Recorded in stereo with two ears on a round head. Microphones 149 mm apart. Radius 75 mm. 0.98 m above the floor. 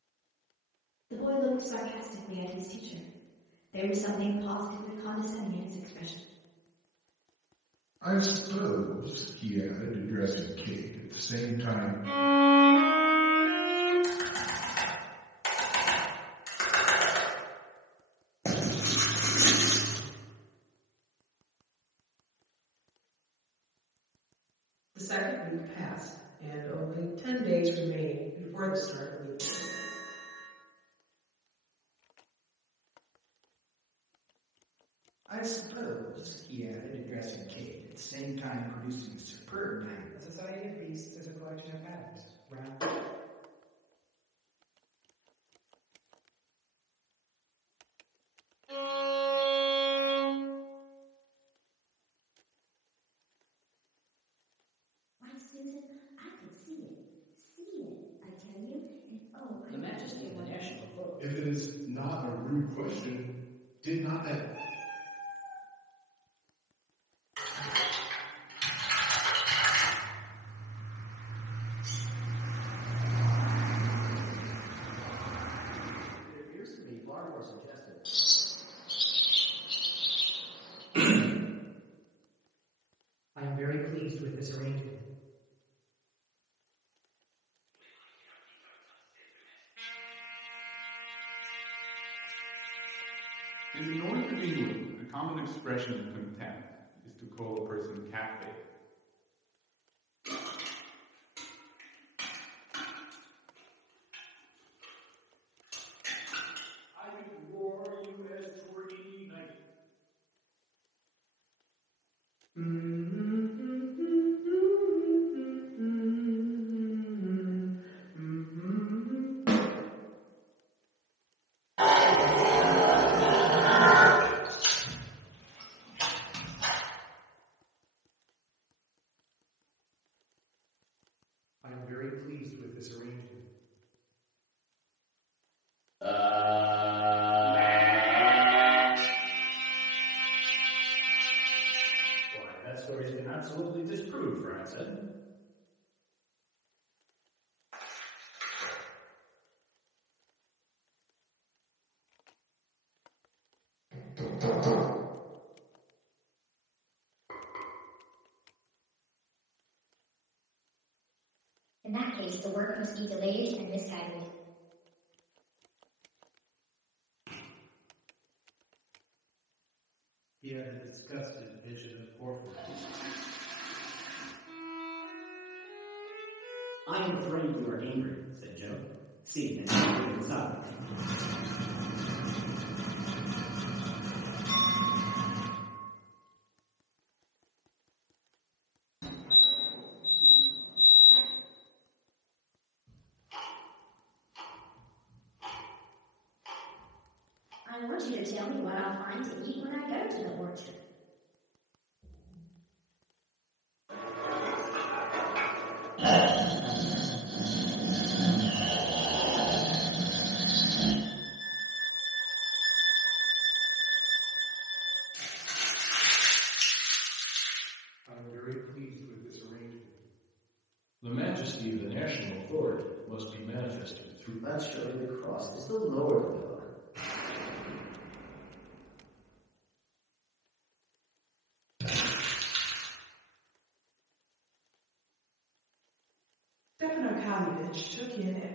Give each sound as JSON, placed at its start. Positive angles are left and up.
{"t": 1.1, "sound": "a woman speaking", "side_deg": 60, "distance_m": 0.7}
{"t": 8.0, "sound": "a man speaking", "side_deg": 60, "distance_m": 1.6}
{"t": 12.0, "sound": "a violin", "side_deg": -55, "distance_m": 1.1}
{"t": 14.0, "sound": "typing on a keyboard", "side_deg": 55, "distance_m": 0.8}
{"t": 18.4, "sound": "writing", "side_deg": 15, "distance_m": 0.7}
{"t": 24.9, "sound": "a woman speaking", "side_deg": -35, "distance_m": 1.6}
{"t": 29.4, "sound": "a chime", "side_deg": -80, "distance_m": 0.6}
{"t": 35.3, "sound": "a man speaking", "side_deg": -40, "distance_m": 0.8}
{"t": 40.1, "sound": "a man speaking", "side_deg": -20, "distance_m": 1.8}
{"t": 42.8, "sound": "a thud", "side_deg": 25, "distance_m": 0.7}
{"t": 48.7, "sound": "a violin", "side_deg": -5, "distance_m": 1.7}
{"t": 55.2, "sound": "a woman speaking", "side_deg": 15, "distance_m": 0.8}
{"t": 59.7, "sound": "a man speaking", "side_deg": 35, "distance_m": 0.6}
{"t": 61.2, "sound": "a man speaking", "side_deg": 55, "distance_m": 1.5}
{"t": 64.5, "sound": "a cat meowing", "side_deg": -40, "distance_m": 0.8}
{"t": 67.4, "sound": "typing on a keyboard", "side_deg": -60, "distance_m": 1.6}
{"t": 70.0, "sound": "a bird", "side_deg": -45, "distance_m": 0.6}
{"t": 76.2, "sound": "a man speaking", "side_deg": 55, "distance_m": 1.8}
{"t": 78.0, "sound": "a bird", "side_deg": 25, "distance_m": 0.5}
{"t": 80.9, "sound": "throat clearing", "side_deg": -35, "distance_m": 0.6}
{"t": 83.3, "sound": "a man speaking", "side_deg": -40, "distance_m": 1.2}
{"t": 87.7, "sound": "whispering", "side_deg": -5, "distance_m": 1.8}
{"t": 89.8, "sound": "a trumpet", "side_deg": -10, "distance_m": 0.8}
{"t": 93.7, "sound": "a man speaking", "side_deg": 5, "distance_m": 0.6}
{"t": 100.2, "sound": "crushing", "side_deg": -15, "distance_m": 1.5}
{"t": 106.9, "sound": "a man speaking", "side_deg": -30, "distance_m": 1.7}
{"t": 112.5, "sound": "singing", "side_deg": 70, "distance_m": 1.0}
{"t": 119.5, "sound": "a snare drum", "side_deg": -10, "distance_m": 1.1}
{"t": 121.8, "sound": "a zipper", "side_deg": -35, "distance_m": 1.3}
{"t": 124.2, "sound": "footsteps", "side_deg": 45, "distance_m": 1.3}
{"t": 126.3, "sound": "tapping", "side_deg": -5, "distance_m": 0.7}
{"t": 131.6, "sound": "a man speaking", "side_deg": -55, "distance_m": 0.7}
{"t": 136.0, "sound": "a scream", "side_deg": 0, "distance_m": 1.3}
{"t": 138.9, "sound": "a trumpet", "side_deg": -45, "distance_m": 0.5}
{"t": 142.3, "sound": "a man speaking", "side_deg": 20, "distance_m": 1.5}
{"t": 147.7, "sound": "tearing paper", "side_deg": -30, "distance_m": 1.3}
{"t": 153.9, "sound": "hammering", "side_deg": -60, "distance_m": 1.4}
{"t": 157.3, "sound": "frying", "side_deg": 30, "distance_m": 0.7}
{"t": 161.8, "sound": "a woman speaking", "side_deg": -30, "distance_m": 1.6}
{"t": 167.3, "sound": "writing", "side_deg": -65, "distance_m": 0.7}
{"t": 170.4, "sound": "a man speaking", "side_deg": 15, "distance_m": 1.2}
{"t": 172.5, "sound": "a toilet flushing", "side_deg": -25, "distance_m": 0.6}
{"t": 174.4, "sound": "a violin", "side_deg": -30, "distance_m": 1.5}
{"t": 176.9, "sound": "a man speaking", "side_deg": -15, "distance_m": 1.4}
{"t": 179.7, "sound": "a rattle", "side_deg": 20, "distance_m": 0.6}
{"t": 184.5, "sound": "a clink", "side_deg": 60, "distance_m": 1.4}
{"t": 189.0, "sound": "a fire alarm", "side_deg": 20, "distance_m": 1.8}
{"t": 192.9, "sound": "ticking", "side_deg": 5, "distance_m": 0.6}
{"t": 197.7, "sound": "a woman speaking", "side_deg": -25, "distance_m": 0.8}
{"t": 202.0, "sound": "a splash", "side_deg": 20, "distance_m": 1.3}
{"t": 203.9, "sound": "dishes clattering", "side_deg": -85, "distance_m": 1.2}
{"t": 206.0, "sound": "snoring", "side_deg": -85, "distance_m": 1.1}
{"t": 211.0, "sound": "a violin", "side_deg": 30, "distance_m": 1.1}
{"t": 215.1, "sound": "crumpling", "side_deg": 75, "distance_m": 0.9}
{"t": 218.1, "sound": "a man speaking", "side_deg": -40, "distance_m": 1.5}
{"t": 221.0, "sound": "a man speaking", "side_deg": 35, "distance_m": 0.8}
{"t": 224.4, "sound": "a man speaking", "side_deg": 60, "distance_m": 1.0}
{"t": 226.9, "sound": "an explosion", "side_deg": -25, "distance_m": 1.6}
{"t": 231.8, "sound": "crumpling", "side_deg": -35, "distance_m": 0.8}
{"t": 236.8, "sound": "a woman speaking", "side_deg": -75, "distance_m": 1.6}